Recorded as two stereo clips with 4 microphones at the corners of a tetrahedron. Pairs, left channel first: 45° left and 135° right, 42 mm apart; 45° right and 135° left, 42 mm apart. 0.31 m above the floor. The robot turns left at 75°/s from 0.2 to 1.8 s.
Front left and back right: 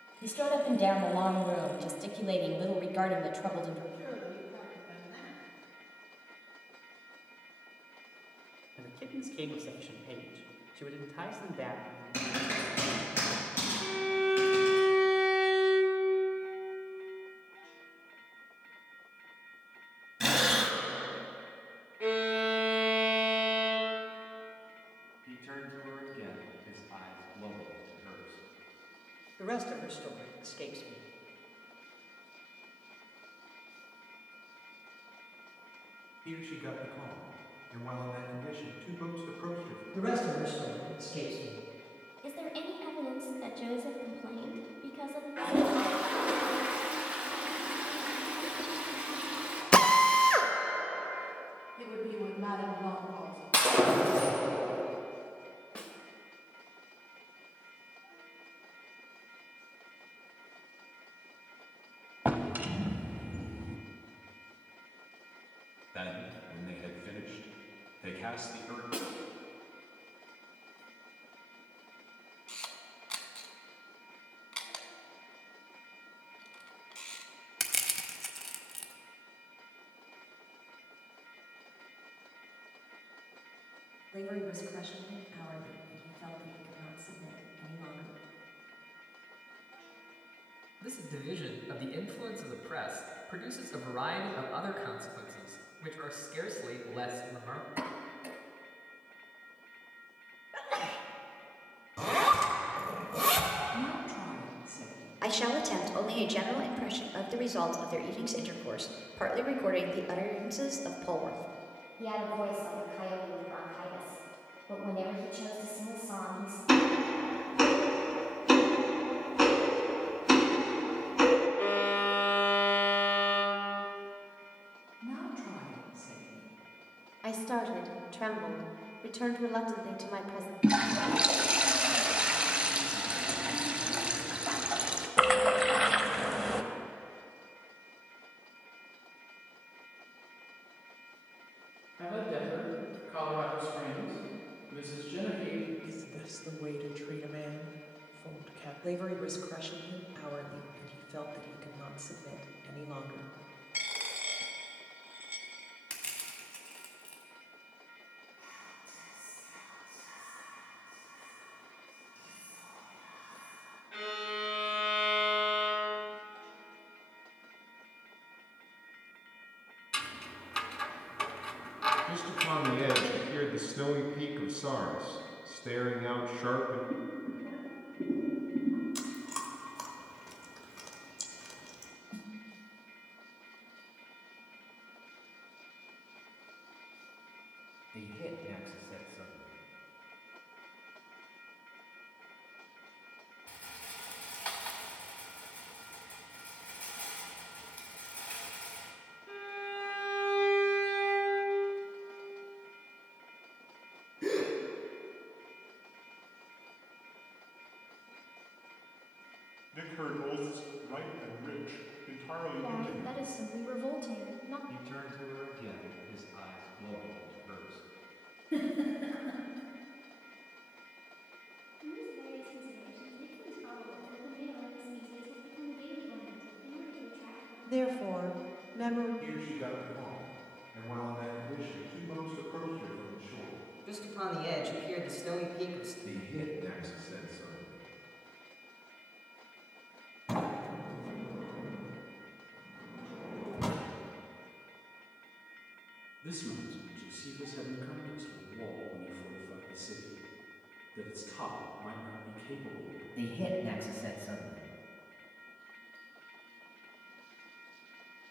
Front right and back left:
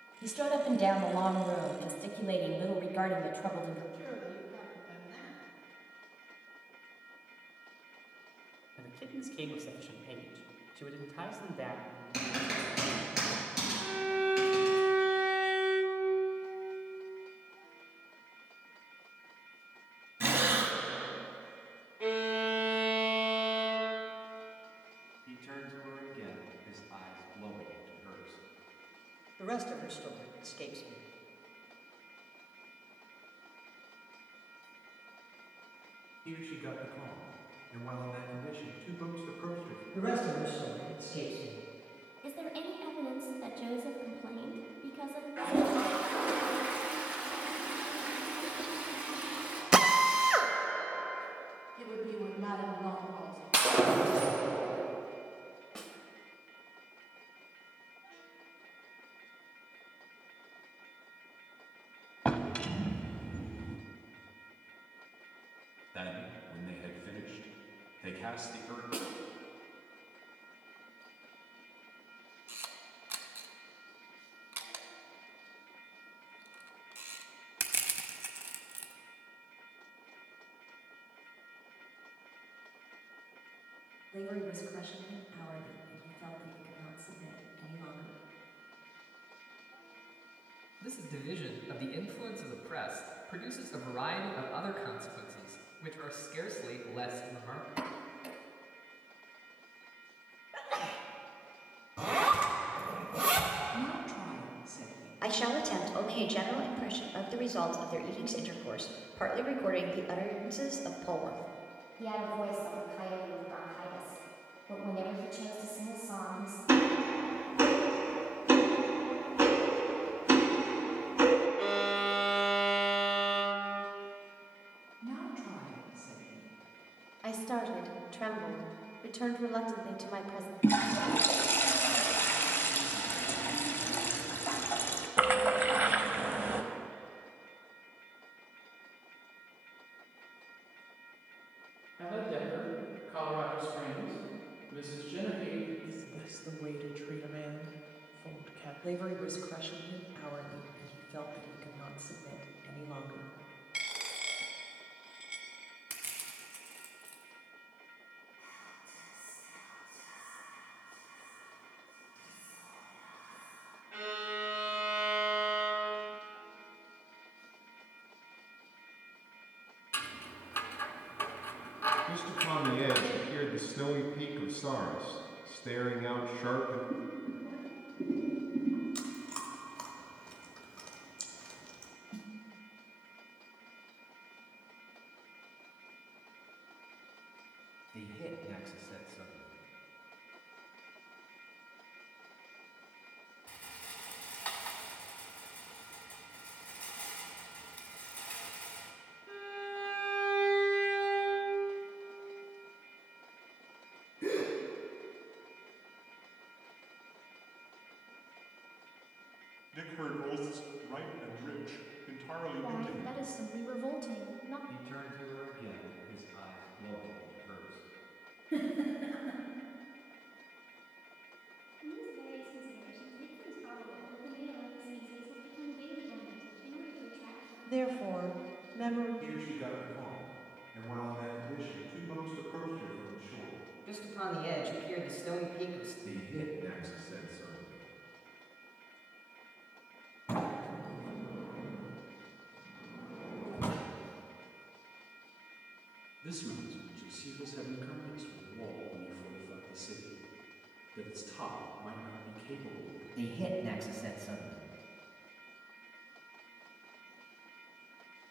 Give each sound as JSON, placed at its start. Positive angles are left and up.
{"t": 0.2, "sound": "a woman speaking", "azimuth_deg": 75, "distance_m": 1.2}
{"t": 3.9, "sound": "a man speaking", "azimuth_deg": 55, "distance_m": 3.0}
{"t": 8.8, "sound": "a man speaking", "azimuth_deg": -160, "distance_m": 0.8}
{"t": 12.1, "sound": "typing on a keyboard", "azimuth_deg": 55, "distance_m": 4.0}
{"t": 13.8, "sound": "a violin", "azimuth_deg": 155, "distance_m": 0.7}
{"t": 20.2, "sound": "breathing", "azimuth_deg": 145, "distance_m": 0.8}
{"t": 22.0, "sound": "a violin", "azimuth_deg": 175, "distance_m": 1.8}
{"t": 25.3, "sound": "a man speaking", "azimuth_deg": 45, "distance_m": 1.9}
{"t": 29.4, "sound": "a man speaking", "azimuth_deg": 25, "distance_m": 1.0}
{"t": 36.2, "sound": "a man speaking", "azimuth_deg": 0, "distance_m": 2.5}
{"t": 39.9, "sound": "a man speaking", "azimuth_deg": -10, "distance_m": 3.5}
{"t": 42.2, "sound": "a woman speaking", "azimuth_deg": 105, "distance_m": 1.5}
{"t": 45.4, "sound": "a toilet flushing", "azimuth_deg": 175, "distance_m": 2.5}
{"t": 49.7, "sound": "a drill", "azimuth_deg": 85, "distance_m": 0.6}
{"t": 51.8, "sound": "a woman speaking", "azimuth_deg": 45, "distance_m": 3.0}
{"t": 53.5, "sound": "breaking glass", "azimuth_deg": 90, "distance_m": 3.0}
{"t": 55.8, "sound": "a snare drum", "azimuth_deg": 20, "distance_m": 0.7}
{"t": 62.2, "sound": "a drawer", "azimuth_deg": -100, "distance_m": 0.7}
{"t": 65.9, "sound": "a man speaking", "azimuth_deg": 95, "distance_m": 1.8}
{"t": 68.9, "sound": "a snare drum", "azimuth_deg": 165, "distance_m": 1.7}
{"t": 72.5, "sound": "a camera shutter", "azimuth_deg": 115, "distance_m": 0.6}
{"t": 77.6, "sound": "crushing", "azimuth_deg": 130, "distance_m": 0.7}
{"t": 84.1, "sound": "a woman speaking", "azimuth_deg": 0, "distance_m": 2.0}
{"t": 90.8, "sound": "a man speaking", "azimuth_deg": -80, "distance_m": 1.0}
{"t": 97.8, "sound": "a pop", "azimuth_deg": -170, "distance_m": 1.1}
{"t": 100.5, "sound": "a sneeze", "azimuth_deg": -175, "distance_m": 0.9}
{"t": 102.0, "sound": "a zipper", "azimuth_deg": 120, "distance_m": 1.2}
{"t": 103.7, "sound": "a woman speaking", "azimuth_deg": 35, "distance_m": 2.0}
{"t": 105.2, "sound": "a woman speaking", "azimuth_deg": -50, "distance_m": 0.9}
{"t": 112.0, "sound": "a woman speaking", "azimuth_deg": 50, "distance_m": 1.8}
{"t": 116.7, "sound": "ticking", "azimuth_deg": 135, "distance_m": 0.8}
{"t": 121.6, "sound": "a violin", "azimuth_deg": 40, "distance_m": 0.5}
{"t": 125.0, "sound": "a woman speaking", "azimuth_deg": 90, "distance_m": 2.5}
{"t": 127.2, "sound": "a woman speaking", "azimuth_deg": 0, "distance_m": 0.9}
{"t": 130.6, "sound": "a toilet flushing", "azimuth_deg": -65, "distance_m": 0.7}
{"t": 135.2, "sound": "a splash", "azimuth_deg": 135, "distance_m": 0.6}
{"t": 142.0, "sound": "a woman speaking", "azimuth_deg": 80, "distance_m": 3.5}
{"t": 145.8, "sound": "a woman speaking", "azimuth_deg": 140, "distance_m": 1.1}
{"t": 148.8, "sound": "a woman speaking", "azimuth_deg": -20, "distance_m": 1.1}
{"t": 153.7, "sound": "a dropped coin", "azimuth_deg": -165, "distance_m": 1.1}
{"t": 155.9, "sound": "crushing", "azimuth_deg": 105, "distance_m": 1.3}
{"t": 158.4, "sound": "whispering", "azimuth_deg": 0, "distance_m": 1.9}
{"t": 163.9, "sound": "a violin", "azimuth_deg": 140, "distance_m": 3.0}
{"t": 169.9, "sound": "scissors", "azimuth_deg": -30, "distance_m": 0.5}
{"t": 172.1, "sound": "a man speaking", "azimuth_deg": -70, "distance_m": 1.1}
{"t": 176.9, "sound": "boiling", "azimuth_deg": 80, "distance_m": 2.5}
{"t": 178.9, "sound": "chewing", "azimuth_deg": -40, "distance_m": 1.1}
{"t": 182.1, "sound": "a snare drum", "azimuth_deg": -170, "distance_m": 0.5}
{"t": 187.9, "sound": "a man speaking", "azimuth_deg": 35, "distance_m": 1.3}
{"t": 193.5, "sound": "a rattle", "azimuth_deg": 0, "distance_m": 0.9}
{"t": 199.3, "sound": "a violin", "azimuth_deg": 15, "distance_m": 3.0}
{"t": 204.2, "sound": "a gasp", "azimuth_deg": -30, "distance_m": 3.0}
{"t": 209.7, "sound": "a man speaking", "azimuth_deg": 60, "distance_m": 1.4}
{"t": 212.6, "sound": "a woman speaking", "azimuth_deg": 10, "distance_m": 1.2}
{"t": 214.7, "sound": "a man speaking", "azimuth_deg": -15, "distance_m": 3.0}
{"t": 218.5, "sound": "a giggle", "azimuth_deg": 15, "distance_m": 3.5}
{"t": 221.8, "sound": "a woman speaking", "azimuth_deg": 25, "distance_m": 3.0}
{"t": 227.7, "sound": "a woman speaking", "azimuth_deg": 140, "distance_m": 0.8}
{"t": 229.2, "sound": "a man speaking", "azimuth_deg": 50, "distance_m": 2.0}
{"t": 233.9, "sound": "a man speaking", "azimuth_deg": -50, "distance_m": 1.7}
{"t": 236.0, "sound": "a man speaking", "azimuth_deg": 115, "distance_m": 3.0}
{"t": 240.3, "sound": "a sliding door", "azimuth_deg": -30, "distance_m": 1.9}
{"t": 246.2, "sound": "a man speaking", "azimuth_deg": 60, "distance_m": 3.0}
{"t": 253.2, "sound": "a man speaking", "azimuth_deg": 45, "distance_m": 1.7}